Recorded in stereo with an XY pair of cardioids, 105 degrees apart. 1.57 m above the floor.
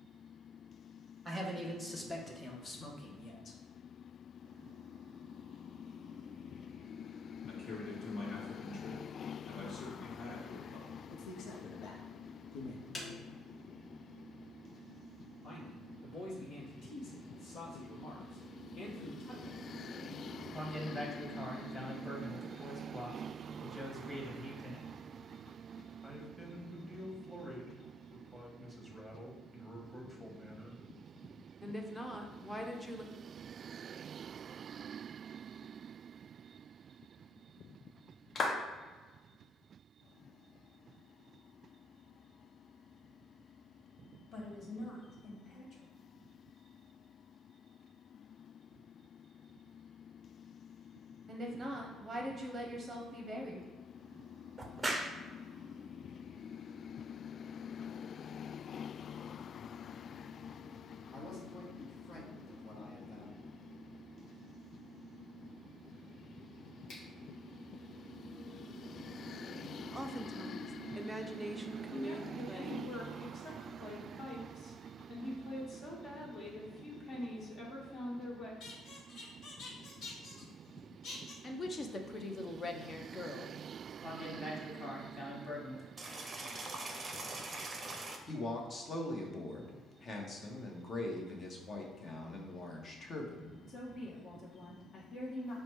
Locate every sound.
1.2 s a man speaking: 5° right, 1.0 m; by 3.6 s 65° left, 1.2 m
7.5 s a man speaking: 45° left, 1.5 m
11.1 s a man speaking: 70° left, 0.7 m
12.9 s a snare drum: 30° left, 1.0 m
15.4 s a man speaking: 65° left, 1.0 m
20.5 s a man speaking: 10° left, 1.7 m
26.0 s a man speaking: 5° left, 1.3 m
31.6 s a woman speaking: 5° left, 0.8 m
38.4 s a clap: 40° left, 0.8 m
44.3 s a woman speaking: 50° left, 1.9 m
51.3 s a woman speaking: 25° right, 0.8 m
54.6 s a crack: 20° right, 0.6 m
61.1 s a man speaking: 65° left, 1.7 m
66.9 s a finger snap: 55° left, 1.0 m
69.9 s a woman speaking: 15° right, 0.5 m
71.9 s a woman speaking: 50° left, 1.6 m
78.6 s a squeak: 70° left, 1.4 m
81.4 s a woman speaking: 30° left, 0.7 m
84.0 s a man speaking: 35° left, 1.8 m
86.0 s boiling: 35° right, 0.6 m
88.3 s a man speaking: 40° left, 1.1 m
93.7 s a woman speaking: 40° left, 1.1 m